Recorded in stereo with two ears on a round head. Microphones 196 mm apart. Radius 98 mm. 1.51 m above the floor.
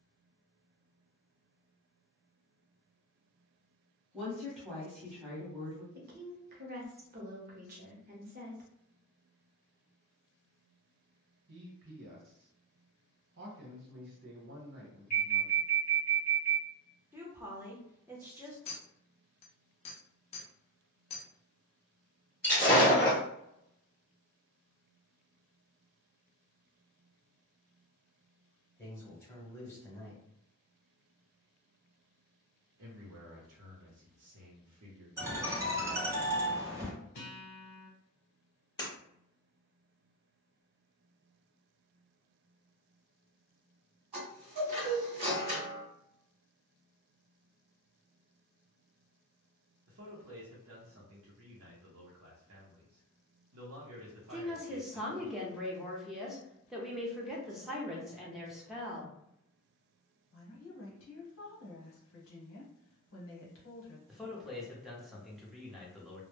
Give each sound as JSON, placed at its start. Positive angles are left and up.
{"t": 4.1, "sound": "a woman speaking", "side_deg": -10, "distance_m": 0.9}
{"t": 5.9, "sound": "a woman speaking", "side_deg": -40, "distance_m": 0.8}
{"t": 11.5, "sound": "a man speaking", "side_deg": -55, "distance_m": 1.1}
{"t": 15.1, "sound": "an alarm", "side_deg": 40, "distance_m": 1.0}
{"t": 17.1, "sound": "a woman speaking", "side_deg": -10, "distance_m": 0.7}
{"t": 18.7, "sound": "a clink", "side_deg": 30, "distance_m": 0.5}
{"t": 22.4, "sound": "breaking glass", "side_deg": 10, "distance_m": 1.5}
{"t": 28.8, "sound": "a man speaking", "side_deg": 10, "distance_m": 0.9}
{"t": 32.8, "sound": "a man speaking", "side_deg": -80, "distance_m": 0.7}
{"t": 35.2, "sound": "a ringtone", "side_deg": -15, "distance_m": 0.7}
{"t": 37.1, "sound": "a guitar", "side_deg": 45, "distance_m": 0.9}
{"t": 38.8, "sound": "breaking glass", "side_deg": 20, "distance_m": 1.0}
{"t": 44.1, "sound": "a chime", "side_deg": -30, "distance_m": 1.5}
{"t": 49.9, "sound": "a man speaking", "side_deg": -65, "distance_m": 0.6}
{"t": 54.3, "sound": "a woman speaking", "side_deg": 0, "distance_m": 0.6}
{"t": 60.3, "sound": "a woman speaking", "side_deg": 65, "distance_m": 1.0}
{"t": 64.1, "sound": "a man speaking", "side_deg": 0, "distance_m": 0.7}